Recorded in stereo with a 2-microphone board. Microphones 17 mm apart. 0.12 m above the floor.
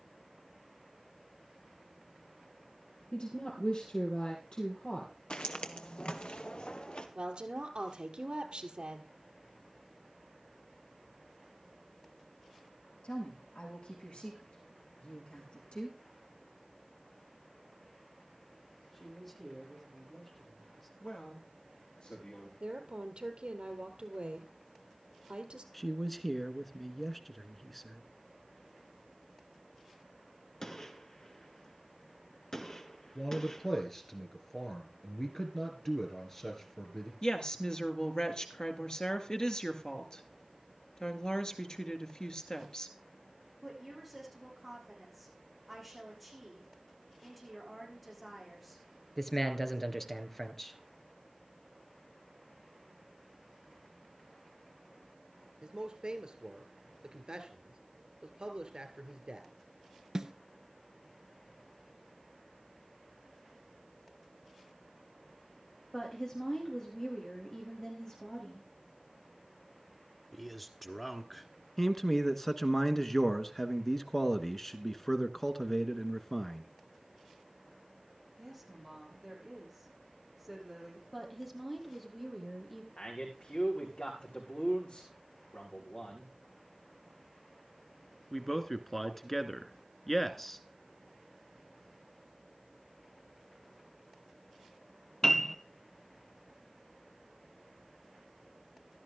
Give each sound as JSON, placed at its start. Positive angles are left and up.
{"t": 3.1, "sound": "a woman speaking", "side_deg": 60, "distance_m": 3.5}
{"t": 5.3, "sound": "footsteps", "side_deg": 60, "distance_m": 1.6}
{"t": 7.2, "sound": "a woman speaking", "side_deg": -60, "distance_m": 3.0}
{"t": 13.0, "sound": "a woman speaking", "side_deg": 75, "distance_m": 6.0}
{"t": 18.9, "sound": "a man speaking", "side_deg": 10, "distance_m": 6.0}
{"t": 21.0, "sound": "a man speaking", "side_deg": 60, "distance_m": 7.0}
{"t": 22.6, "sound": "a woman speaking", "side_deg": -65, "distance_m": 2.5}
{"t": 25.7, "sound": "a man speaking", "side_deg": 5, "distance_m": 1.1}
{"t": 30.6, "sound": "a gunshot", "side_deg": 30, "distance_m": 1.8}
{"t": 33.1, "sound": "a man speaking", "side_deg": 20, "distance_m": 2.0}
{"t": 37.2, "sound": "a woman speaking", "side_deg": 45, "distance_m": 1.9}
{"t": 43.6, "sound": "a woman speaking", "side_deg": 0, "distance_m": 7.5}
{"t": 49.2, "sound": "a man speaking", "side_deg": 15, "distance_m": 2.0}
{"t": 55.6, "sound": "a man speaking", "side_deg": -50, "distance_m": 1.8}
{"t": 60.1, "sound": "a snare drum", "side_deg": -35, "distance_m": 1.0}
{"t": 65.9, "sound": "a woman speaking", "side_deg": 30, "distance_m": 7.5}
{"t": 70.3, "sound": "a man speaking", "side_deg": 10, "distance_m": 1.3}
{"t": 71.8, "sound": "a man speaking", "side_deg": 15, "distance_m": 1.1}
{"t": 78.4, "sound": "a woman speaking", "side_deg": -5, "distance_m": 6.5}
{"t": 81.1, "sound": "a woman speaking", "side_deg": 5, "distance_m": 4.0}
{"t": 83.0, "sound": "a man speaking", "side_deg": 65, "distance_m": 7.0}
{"t": 88.3, "sound": "a man speaking", "side_deg": 10, "distance_m": 1.3}
{"t": 95.2, "sound": "a piano", "side_deg": 25, "distance_m": 1.2}